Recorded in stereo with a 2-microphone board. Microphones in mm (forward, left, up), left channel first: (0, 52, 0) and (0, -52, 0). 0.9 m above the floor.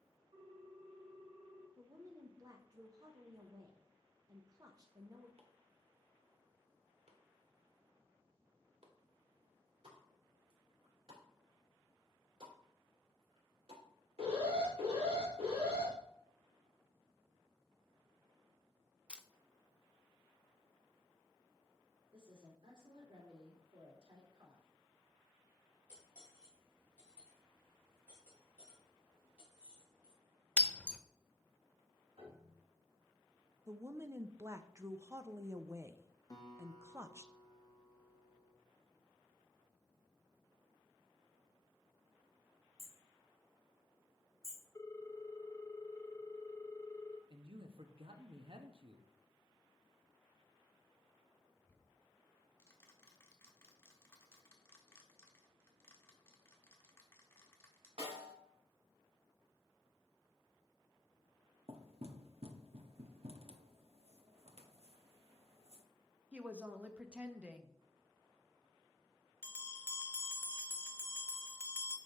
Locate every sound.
0.3 s a ringtone: 70° right (ahead or behind), 2.5 m
1.8 s a woman speaking: 35° right (ahead or behind), 1.0 m
5.4 s chopping: 75° right (ahead or behind), 1.5 m
9.8 s a pop: 60° right (ahead or behind), 3 m
14.2 s an alarm: 70° right (ahead or behind), 3.5 m
19.1 s a camera shutter: 10° right (ahead or behind), 0.5 m
22.1 s a woman speaking: 50° right (ahead or behind), 2.0 m
25.9 s cutlery clinking: 15° right (ahead or behind), 3.5 m
30.6 s breaking glass: 10° left (ahead or behind), 0.6 m
32.2 s a piano: 75° right (ahead or behind), 3.5 m
33.7 s a woman speaking: 25° right (ahead or behind), 0.5 m
36.3 s a guitar: 40° left (ahead or behind), 1.4 m
42.8 s hammering: 70° right (ahead or behind), 3 m
44.8 s a ringtone: 25° left (ahead or behind), 0.6 m
47.3 s a man speaking: 60° right (ahead or behind), 0.9 m
51.6 s ticking: 25° left (ahead or behind), 1.3 m
58.0 s a snare drum: 70° right (ahead or behind), 4 m
61.7 s knocking: 70° right (ahead or behind), 0.8 m
66.3 s a woman speaking: 10° right (ahead or behind), 0.8 m
69.4 s a bell: 20° left (ahead or behind), 0.8 m